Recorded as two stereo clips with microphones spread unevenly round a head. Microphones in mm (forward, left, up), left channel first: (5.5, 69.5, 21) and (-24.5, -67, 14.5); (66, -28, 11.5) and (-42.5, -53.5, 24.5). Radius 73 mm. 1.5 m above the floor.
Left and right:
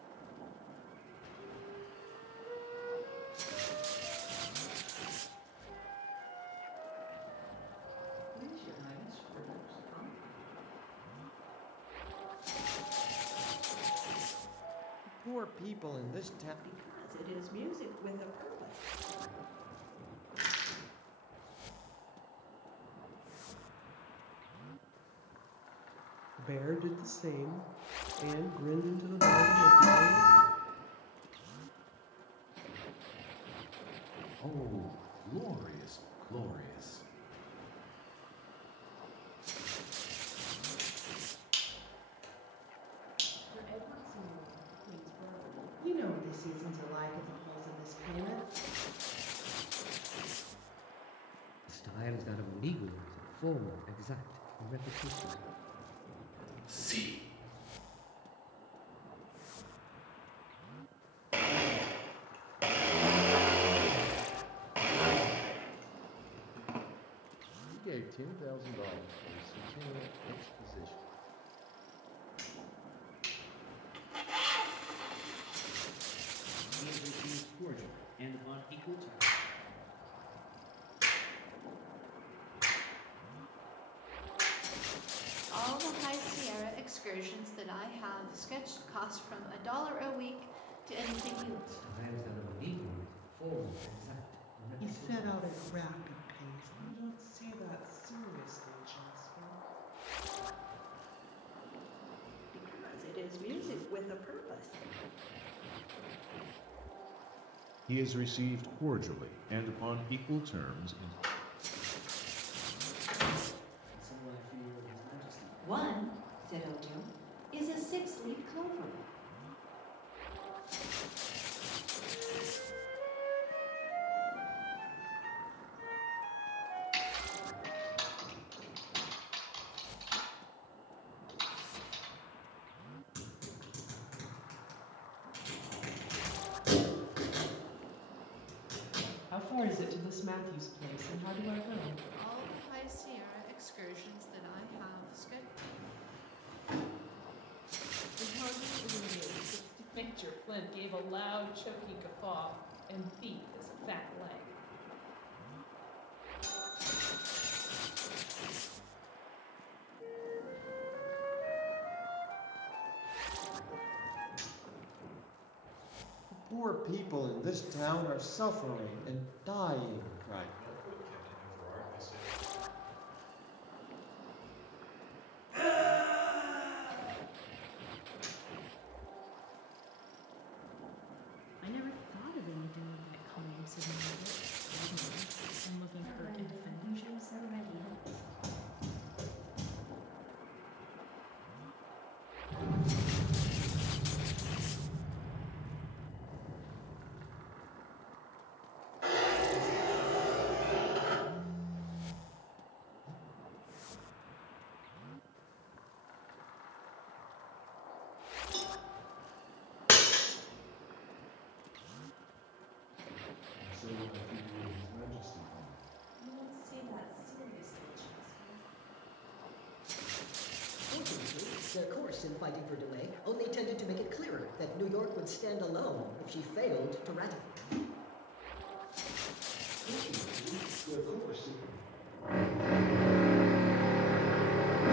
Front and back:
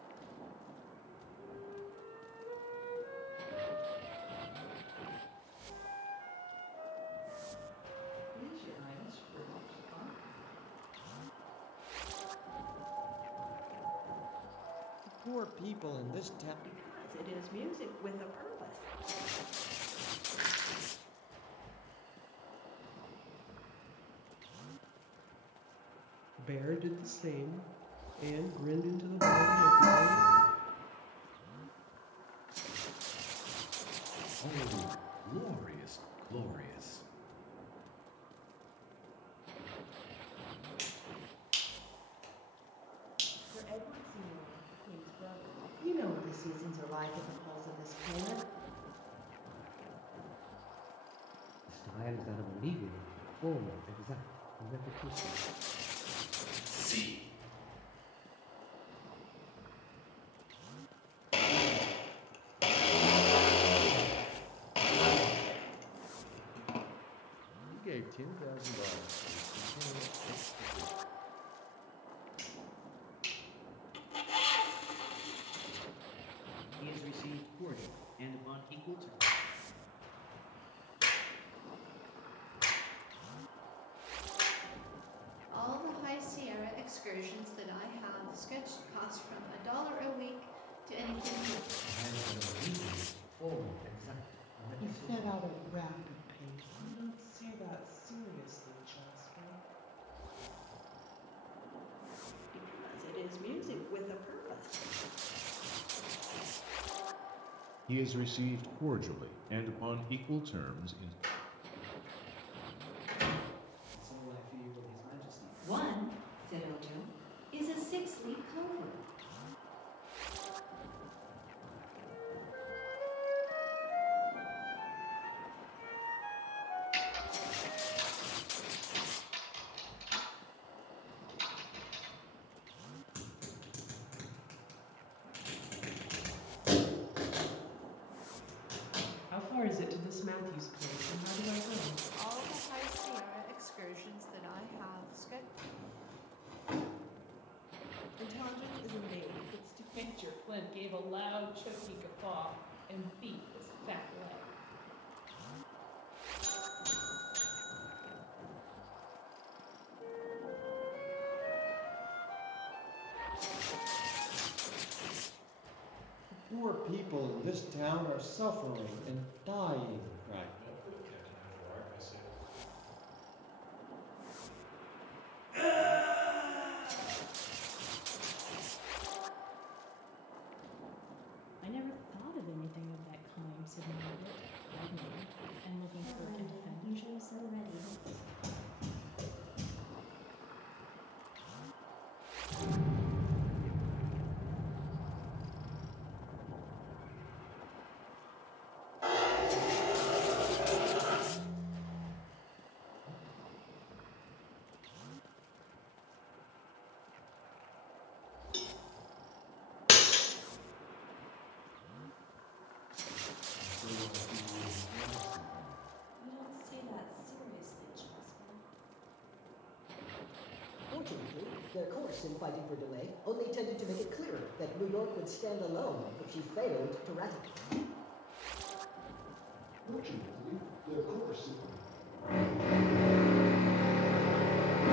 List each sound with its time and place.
1.4 s a flute: 150° right, 1.5 m
8.3 s a man speaking: 115° right, 2.5 m
12.5 s a piano: 120° right, 3 m
15.1 s a man speaking: 10° right, 0.6 m
16.6 s a woman speaking: 65° right, 1.6 m
20.4 s crushing: 135° right, 1.8 m
26.4 s a woman speaking: 175° right, 0.9 m
29.2 s an alarm: 120° left, 1.0 m
34.4 s a man speaking: 15° left, 0.9 m
40.8 s a finger snap: 150° right, 2 m
43.5 s a woman speaking: 90° right, 1.6 m
45.8 s a woman speaking: 100° right, 1.7 m
51.7 s a man speaking: 95° left, 0.6 m
56.3 s whispering: 15° right, 2.5 m
61.3 s a blender: 25° right, 0.7 m
67.7 s a man speaking: 15° left, 0.7 m
72.4 s a finger snap: 120° right, 4.5 m
73.9 s a bird: 20° right, 0.7 m
76.8 s a man speaking: 40° left, 1.4 m
79.2 s a crack: 35° right, 4.5 m
85.5 s a woman speaking: 175° left, 1.6 m
91.7 s a man speaking: 65° right, 2 m
94.8 s a woman speaking: 75° left, 1.2 m
96.8 s a woman speaking: 60° left, 1.5 m
102.5 s a woman speaking: 10° right, 1.9 m
107.9 s a man speaking: 155° right, 0.5 m
111.2 s a door slam: 165° left, 1.6 m
113.9 s a man speaking: 160° right, 3 m
115.6 s a woman speaking: 165° right, 3 m
122.1 s a flute: 55° right, 3.5 m
126.9 s typing on a keyboard: 160° right, 3 m
133.2 s tearing paper: 100° right, 4 m
139.3 s a woman speaking: 20° left, 1.9 m
142.2 s a woman speaking: 100° right, 1.1 m
145.6 s a drawer: 100° right, 3 m
148.2 s a woman speaking: 20° right, 1.3 m
149.9 s a woman speaking: 140° left, 1.4 m
156.4 s a buzzer: 135° right, 4.5 m
160.0 s a flute: 30° right, 2 m
164.4 s a camera shutter: 80° right, 3 m
166.3 s a man speaking: 145° left, 1.1 m
170.6 s a man speaking: 130° right, 5 m
175.5 s a shout: 165° right, 5 m
178.2 s a camera shutter: 105° right, 5 m
181.6 s a woman speaking: 60° left, 0.7 m
186.0 s a woman speaking: 10° right, 2.5 m
188.1 s knocking: 145° right, 4.5 m
192.5 s an explosion: 155° right, 4.5 m
199.0 s a zipper: 110° right, 4.5 m
201.3 s a phone buzzing: 140° left, 1.5 m
208.5 s a cowbell: 70° right, 1.0 m
209.9 s breaking glass: 10° left, 0.8 m
213.6 s a man speaking: 45° right, 2 m
216.2 s a woman speaking: 35° right, 4 m
220.9 s a man speaking: 80° left, 1.5 m
227.6 s a splash: 80° right, 2.5 m
229.8 s a man speaking: 150° right, 4 m
231.6 s a drill: 15° right, 1.9 m